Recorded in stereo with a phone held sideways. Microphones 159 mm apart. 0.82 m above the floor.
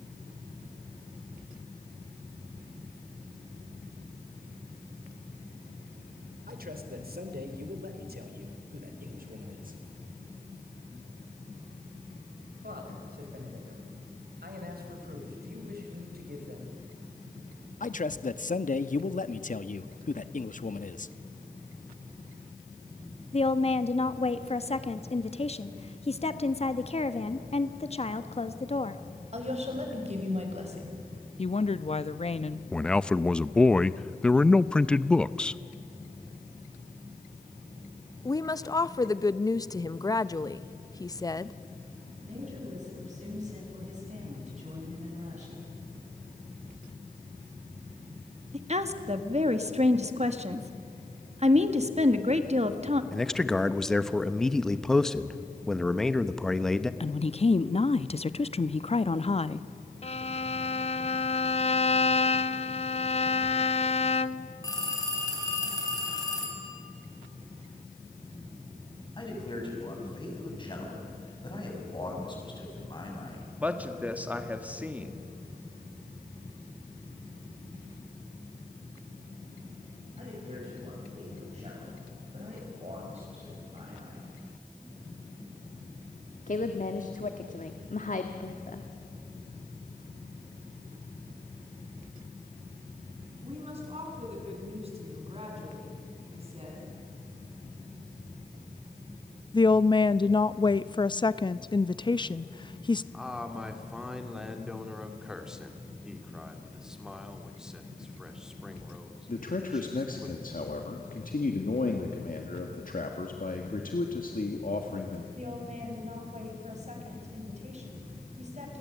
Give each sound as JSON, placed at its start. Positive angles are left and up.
{"t": 6.5, "sound": "a man speaking", "side_deg": -65, "distance_m": 3.0}
{"t": 12.6, "sound": "a man speaking", "side_deg": -75, "distance_m": 5.5}
{"t": 17.8, "sound": "a man speaking", "side_deg": 55, "distance_m": 1.0}
{"t": 23.3, "sound": "a woman speaking", "side_deg": 40, "distance_m": 1.1}
{"t": 29.3, "sound": "a woman speaking", "side_deg": -45, "distance_m": 5.0}
{"t": 31.4, "sound": "a woman speaking", "side_deg": 40, "distance_m": 0.8}
{"t": 32.7, "sound": "a man speaking", "side_deg": 5, "distance_m": 0.5}
{"t": 38.2, "sound": "a woman speaking", "side_deg": 25, "distance_m": 0.6}
{"t": 42.2, "sound": "a woman speaking", "side_deg": -50, "distance_m": 7.5}
{"t": 48.5, "sound": "a woman speaking", "side_deg": -45, "distance_m": 1.6}
{"t": 53.1, "sound": "a man speaking", "side_deg": 5, "distance_m": 1.0}
{"t": 57.0, "sound": "a woman speaking", "side_deg": 40, "distance_m": 0.8}
{"t": 60.0, "sound": "a violin", "side_deg": 40, "distance_m": 0.7}
{"t": 64.6, "sound": "a phone ringing", "side_deg": 20, "distance_m": 4.5}
{"t": 69.2, "sound": "a man speaking", "side_deg": 30, "distance_m": 7.0}
{"t": 73.6, "sound": "a woman speaking", "side_deg": -10, "distance_m": 1.9}
{"t": 80.2, "sound": "a man speaking", "side_deg": -45, "distance_m": 6.0}
{"t": 86.5, "sound": "a woman speaking", "side_deg": 55, "distance_m": 1.4}
{"t": 93.4, "sound": "a woman speaking", "side_deg": -40, "distance_m": 7.0}
{"t": 99.5, "sound": "a woman speaking", "side_deg": 30, "distance_m": 0.6}
{"t": 103.1, "sound": "a man speaking", "side_deg": -5, "distance_m": 2.5}
{"t": 109.3, "sound": "a man speaking", "side_deg": 60, "distance_m": 1.8}
{"t": 115.3, "sound": "a woman speaking", "side_deg": -45, "distance_m": 5.5}